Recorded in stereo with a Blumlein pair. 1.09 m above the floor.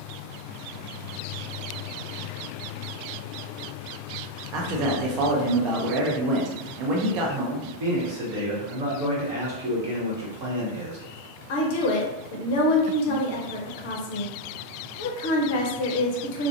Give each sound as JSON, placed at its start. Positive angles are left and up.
{"t": 4.5, "sound": "a man speaking", "azimuth_deg": -40, "distance_m": 0.7}
{"t": 7.8, "sound": "a man speaking", "azimuth_deg": -50, "distance_m": 1.1}
{"t": 11.5, "sound": "a woman speaking", "azimuth_deg": 50, "distance_m": 0.6}